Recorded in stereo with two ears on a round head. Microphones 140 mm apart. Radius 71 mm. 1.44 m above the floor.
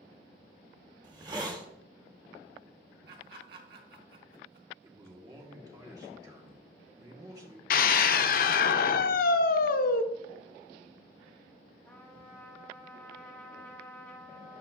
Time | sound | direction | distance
1.0 | a hiss | 25° right (ahead or behind) | 1.0 m
3.1 | laughter | 70° right (ahead or behind) | 2.0 m
4.8 | a man speaking | 20° right (ahead or behind) | 1.5 m
7.7 | a scream | 60° left (ahead or behind) | 0.7 m
11.8 | a trumpet | 10° left (ahead or behind) | 1.6 m